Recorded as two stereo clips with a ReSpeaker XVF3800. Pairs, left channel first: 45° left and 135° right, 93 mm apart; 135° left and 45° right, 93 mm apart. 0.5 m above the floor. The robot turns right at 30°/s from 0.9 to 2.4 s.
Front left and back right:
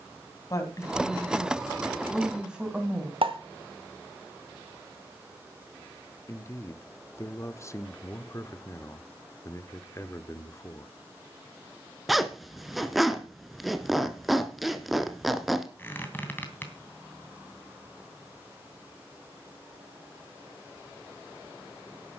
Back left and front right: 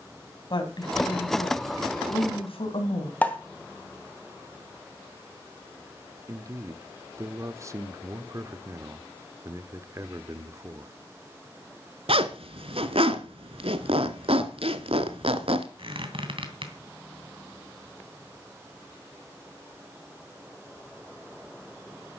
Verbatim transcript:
but decided to leave me for a moment. Indeed, their love seemed more perfect now than it had ever been before.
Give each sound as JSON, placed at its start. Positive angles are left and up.
{"t": 0.5, "sound": "a woman speaking", "azimuth_deg": 100, "distance_m": 3.5}
{"t": 3.2, "sound": "a pop", "azimuth_deg": -150, "distance_m": 2.0}
{"t": 6.3, "sound": "a man speaking", "azimuth_deg": 0, "distance_m": 0.9}
{"t": 12.1, "sound": "a zipper", "azimuth_deg": -45, "distance_m": 1.4}
{"t": 15.8, "sound": "a squeak", "azimuth_deg": -25, "distance_m": 3.0}